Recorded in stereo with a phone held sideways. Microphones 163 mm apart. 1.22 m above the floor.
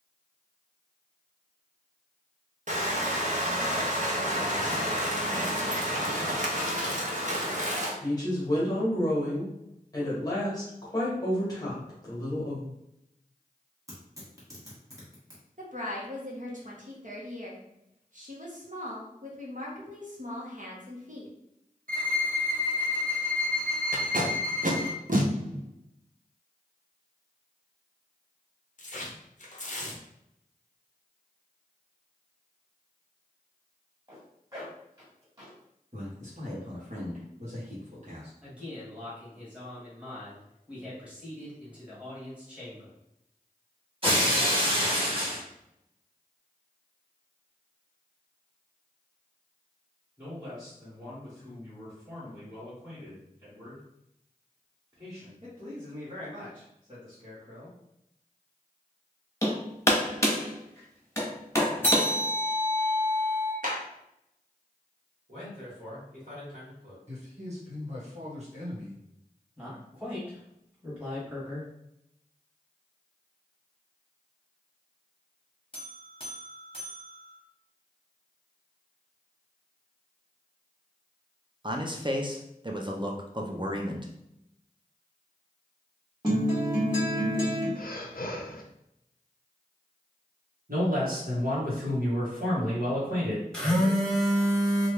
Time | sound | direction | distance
2.7 | crushing | 55° right (ahead or behind) | 0.7 m
8.0 | a woman speaking | 25° left (ahead or behind) | 1.4 m
13.9 | tearing paper | 20° right (ahead or behind) | 1.4 m
15.6 | a woman speaking | 55° right (ahead or behind) | 1.0 m
21.9 | a violin | 65° right (ahead or behind) | 0.8 m
23.9 | tape being pulled | 60° right (ahead or behind) | 0.6 m
28.8 | tearing paper | 55° left (ahead or behind) | 0.6 m
34.1 | a zipper | 25° right (ahead or behind) | 1.8 m
35.9 | a man speaking | 50° right (ahead or behind) | 1.0 m
38.4 | a man speaking | 10° right (ahead or behind) | 1.7 m
44.0 | breaking glass | 35° right (ahead or behind) | 1.3 m
50.2 | a man speaking | 20° right (ahead or behind) | 1.6 m
55.4 | a man speaking | 35° right (ahead or behind) | 1.0 m
59.4 | hammering | 20° left (ahead or behind) | 0.9 m
61.8 | a bell | 15° left (ahead or behind) | 1.0 m
63.6 | a clap | 60° right (ahead or behind) | 0.9 m
65.3 | a man speaking | 60° right (ahead or behind) | 1.4 m
67.1 | a man speaking | 50° right (ahead or behind) | 1.3 m
69.6 | a man speaking | 10° right (ahead or behind) | 1.8 m
75.7 | a buzzer | 40° left (ahead or behind) | 0.8 m
81.6 | a man speaking | 30° right (ahead or behind) | 0.5 m
86.2 | a guitar | 25° right (ahead or behind) | 1.8 m
87.8 | breathing | 70° left (ahead or behind) | 0.6 m
90.7 | a man speaking | 70° right (ahead or behind) | 1.0 m
93.5 | a phone buzzing | 5° left (ahead or behind) | 1.1 m